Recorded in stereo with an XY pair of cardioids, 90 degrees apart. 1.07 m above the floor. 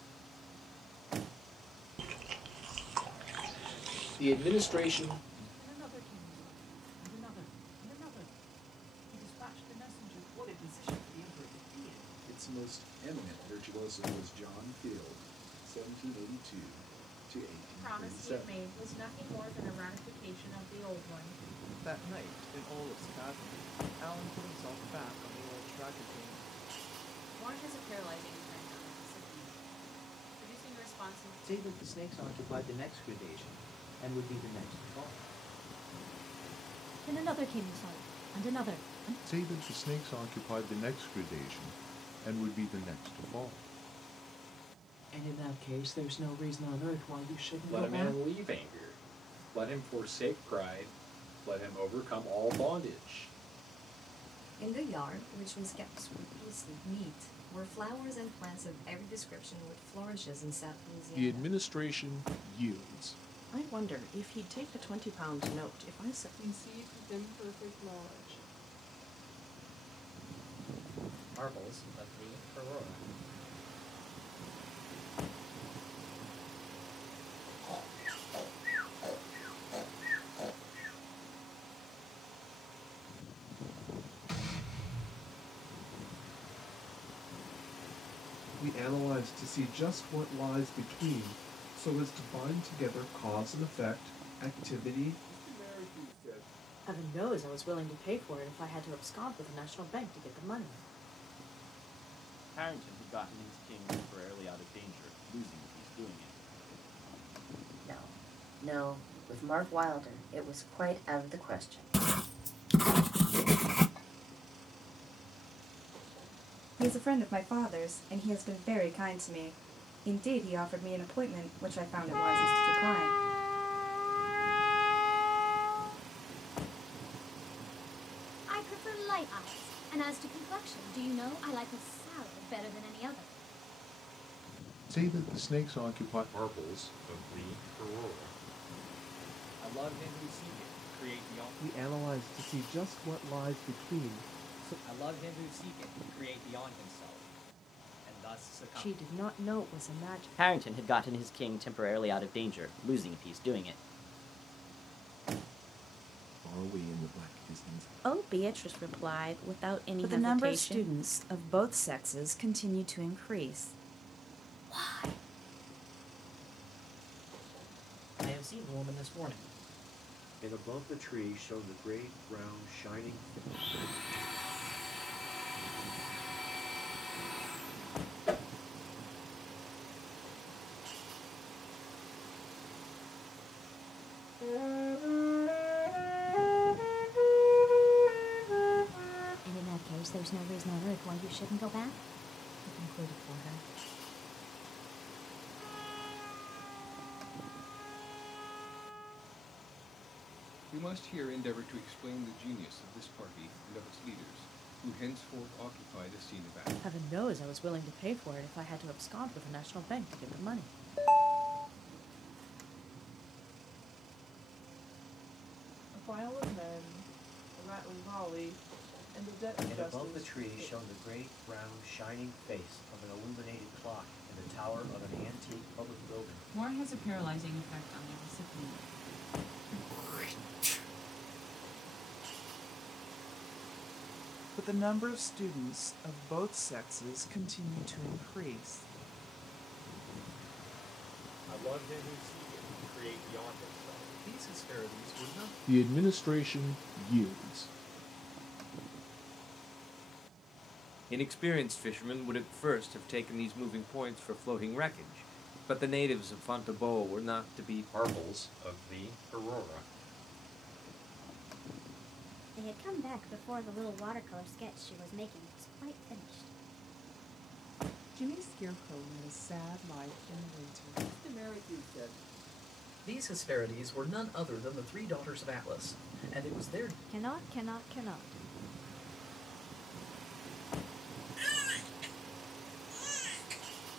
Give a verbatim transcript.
The administration... And another came and another, and another. He dispatched the messenger. What a decision for the Emperor to be in. Its most eminent virtuoso was John Field, seventeen eighty-two to eighteen thirty-seven. The promise he had made was nothing more than a ratification of the old one. That night, in all its casualty, Alan put himself back on the old striker team. March has a paralyzing effect on the Pacific, producing a response in... Say that the Snakes occupied the next gradation, and would be the next fall. Then another came inside, and another. And Say that the Snakes occupied the next gradation, and would be the next to fall. And in that case, there's no reason on earth why you shouldn't let a man back. Leave anger. Let him forsake pride. Let him overcome all bondage. In the yard, which was kept scrupulously neat, were flowers and plants of every description with flourishes in South Louisiana. The administration yields. I wonder if he'd take the twenty pound note if I said... Conceived with imperfect knowledge. Marbles of the Aurora. We analyze to see just what lies between, so as to bind together cause and effect, activity. Heaven knows I was willing to pay for it if I had to abscond with the National Bank to get the money. Harrington had gotten his king temporarily out of danger of losing if he's doing it. No. No, with Mark Wilder, it was quite out of the question. He is a friend of my father's, and he has been very kind to me. Indeed, he offered me an appointment, which I found it wisest to decline. I prefer light eyes, and as to complexion, do you know, I like a salad better than any other. Say that the Snakes occupy marbles of green Aurora. I love him who sees it, create the on. We analyze to see just what lies between. I love him who seeketh to create beyond himself, and thus succumb. She did not know it was a magic. Harrington had gotten his king temporarily out of danger, losing if he's doing it. Are we in the Black Distance? Oh, Beatrice replied, without any but hesitation. The number of students of both sexes continued to increase. Why? I have seen the woman this morning. And above the tree shone the great, round, shining... There's no reason on earth why you shouldn't go back, he concluded for her. We must here endeavor to explain the genius of this party and of its leaders, who henceforth occupy the scene of action. Heaven knows I was willing to pay for it if I had to abscond with the National Bank to get the money. A file of men, a rattling volley, and the debt of and justice. Above the tree shone the great, round, shining face of an illuminated clock in the tower of an antique public building. War has a paralyzing effect on the recipient. But the number of students of both sexes continue to increase. I love him who seeketh to create beyond himself. These disparities were not. The administration yields. Inexperienced fishermen would at first have taken these moving points for floating wreckage, but the natives of Fonteboa were not to be marbles of the Aurora. They had come back before the little watercolor sketch she was making was quite finished. Jimmy Scarecrow led a sad life in the winter. Mister Merrithew said, these Hesperides were none other than the three daughters of Atlas, and it was their... Cannot, cannot, cannot.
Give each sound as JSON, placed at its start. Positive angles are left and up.
{"t": 2.0, "sound": "chewing", "azimuth_deg": -65, "distance_m": 0.6}
{"t": 4.2, "sound": "a man speaking", "azimuth_deg": 20, "distance_m": 3.0}
{"t": 5.6, "sound": "a woman speaking", "azimuth_deg": 15, "distance_m": 3.5}
{"t": 10.3, "sound": "a man speaking", "azimuth_deg": -55, "distance_m": 2.5}
{"t": 12.3, "sound": "a man speaking", "azimuth_deg": -60, "distance_m": 2.0}
{"t": 17.7, "sound": "a woman speaking", "azimuth_deg": 15, "distance_m": 3.5}
{"t": 21.9, "sound": "a woman speaking", "azimuth_deg": -5, "distance_m": 0.9}
{"t": 27.4, "sound": "a woman speaking", "azimuth_deg": -5, "distance_m": 2.5}
{"t": 31.4, "sound": "a man speaking", "azimuth_deg": 40, "distance_m": 1.9}
{"t": 37.1, "sound": "a woman speaking", "azimuth_deg": -20, "distance_m": 1.0}
{"t": 39.3, "sound": "a man speaking", "azimuth_deg": 20, "distance_m": 0.7}
{"t": 45.1, "sound": "a woman speaking", "azimuth_deg": 30, "distance_m": 2.0}
{"t": 47.7, "sound": "a man speaking", "azimuth_deg": -55, "distance_m": 1.9}
{"t": 54.6, "sound": "a woman speaking", "azimuth_deg": 0, "distance_m": 3.0}
{"t": 61.1, "sound": "a man speaking", "azimuth_deg": 20, "distance_m": 0.5}
{"t": 63.5, "sound": "a woman speaking", "azimuth_deg": 0, "distance_m": 1.1}
{"t": 66.4, "sound": "a woman speaking", "azimuth_deg": 45, "distance_m": 2.5}
{"t": 71.4, "sound": "a man speaking", "azimuth_deg": -30, "distance_m": 2.0}
{"t": 77.6, "sound": "snoring", "azimuth_deg": 5, "distance_m": 2.0}
{"t": 84.3, "sound": "an explosion", "azimuth_deg": 15, "distance_m": 3.5}
{"t": 88.6, "sound": "a man speaking", "azimuth_deg": 65, "distance_m": 1.1}
{"t": 95.3, "sound": "a man speaking", "azimuth_deg": -60, "distance_m": 2.0}
{"t": 96.9, "sound": "a woman speaking", "azimuth_deg": 30, "distance_m": 2.5}
{"t": 102.6, "sound": "a man speaking", "azimuth_deg": 50, "distance_m": 1.2}
{"t": 107.8, "sound": "a woman speaking", "azimuth_deg": -55, "distance_m": 2.0}
{"t": 111.9, "sound": "writing", "azimuth_deg": 0, "distance_m": 0.5}
{"t": 114.0, "sound": "a clink", "azimuth_deg": 55, "distance_m": 2.0}
{"t": 116.8, "sound": "a woman speaking", "azimuth_deg": -35, "distance_m": 1.4}
{"t": 122.1, "sound": "a trumpet", "azimuth_deg": 50, "distance_m": 2.5}
{"t": 128.5, "sound": "a woman speaking", "azimuth_deg": 20, "distance_m": 1.2}
{"t": 134.9, "sound": "a man speaking", "azimuth_deg": 30, "distance_m": 0.9}
{"t": 136.3, "sound": "a man speaking", "azimuth_deg": -40, "distance_m": 2.5}
{"t": 139.6, "sound": "a man speaking", "azimuth_deg": 5, "distance_m": 1.0}
{"t": 141.6, "sound": "a man speaking", "azimuth_deg": -20, "distance_m": 0.5}
{"t": 144.8, "sound": "a man speaking", "azimuth_deg": 45, "distance_m": 1.2}
{"t": 148.8, "sound": "a woman speaking", "azimuth_deg": 40, "distance_m": 0.7}
{"t": 150.4, "sound": "a man speaking", "azimuth_deg": 40, "distance_m": 0.5}
{"t": 156.4, "sound": "a man speaking", "azimuth_deg": -65, "distance_m": 0.9}
{"t": 158.0, "sound": "a woman speaking", "azimuth_deg": -30, "distance_m": 0.6}
{"t": 160.0, "sound": "a woman speaking", "azimuth_deg": -30, "distance_m": 0.7}
{"t": 164.7, "sound": "whispering", "azimuth_deg": -35, "distance_m": 2.0}
{"t": 168.2, "sound": "a man speaking", "azimuth_deg": 0, "distance_m": 2.5}
{"t": 170.4, "sound": "a man speaking", "azimuth_deg": 40, "distance_m": 2.0}
{"t": 173.5, "sound": "a blender", "azimuth_deg": 20, "distance_m": 3.5}
{"t": 178.3, "sound": "a whoosh", "azimuth_deg": 25, "distance_m": 1.4}
{"t": 184.4, "sound": "a flute", "azimuth_deg": 25, "distance_m": 1.2}
{"t": 189.4, "sound": "a woman speaking", "azimuth_deg": 25, "distance_m": 0.6}
{"t": 195.6, "sound": "a trumpet", "azimuth_deg": 5, "distance_m": 1.7}
{"t": 200.7, "sound": "a man speaking", "azimuth_deg": 30, "distance_m": 1.2}
{"t": 206.8, "sound": "a woman speaking", "azimuth_deg": -50, "distance_m": 0.6}
{"t": 211.0, "sound": "a ringtone", "azimuth_deg": 10, "distance_m": 0.6}
{"t": 215.9, "sound": "a woman speaking", "azimuth_deg": 15, "distance_m": 1.9}
{"t": 219.7, "sound": "a man speaking", "azimuth_deg": 60, "distance_m": 2.5}
{"t": 226.5, "sound": "a woman speaking", "azimuth_deg": 40, "distance_m": 2.5}
{"t": 229.9, "sound": "throat clearing", "azimuth_deg": -15, "distance_m": 1.6}
{"t": 234.6, "sound": "a woman speaking", "azimuth_deg": 5, "distance_m": 0.8}
{"t": 241.5, "sound": "a man speaking", "azimuth_deg": 5, "distance_m": 3.0}
{"t": 244.2, "sound": "a man speaking", "azimuth_deg": 35, "distance_m": 1.9}
{"t": 245.7, "sound": "a man speaking", "azimuth_deg": 5, "distance_m": 0.5}
{"t": 251.1, "sound": "a man speaking", "azimuth_deg": 30, "distance_m": 0.8}
{"t": 257.9, "sound": "a man speaking", "azimuth_deg": -10, "distance_m": 2.0}
{"t": 262.6, "sound": "a woman speaking", "azimuth_deg": -10, "distance_m": 1.1}
{"t": 268.2, "sound": "a woman speaking", "azimuth_deg": -5, "distance_m": 1.0}
{"t": 271.1, "sound": "a man speaking", "azimuth_deg": -15, "distance_m": 1.6}
{"t": 273.1, "sound": "a man speaking", "azimuth_deg": 10, "distance_m": 3.5}
{"t": 277.1, "sound": "a woman speaking", "azimuth_deg": -5, "distance_m": 0.6}
{"t": 281.4, "sound": "a baby crying", "azimuth_deg": -50, "distance_m": 2.5}